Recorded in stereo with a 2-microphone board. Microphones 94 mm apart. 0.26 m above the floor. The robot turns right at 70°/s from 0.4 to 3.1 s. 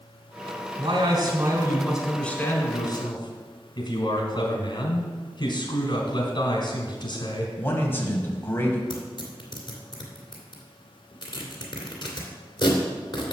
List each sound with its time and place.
0.8 s a man speaking: 85° right, 1.6 m; by 7.5 s 75° left, 1.6 m
7.6 s a man speaking: 25° left (ahead or behind), 1.5 m
8.9 s tearing paper: 50° left (ahead or behind), 2.5 m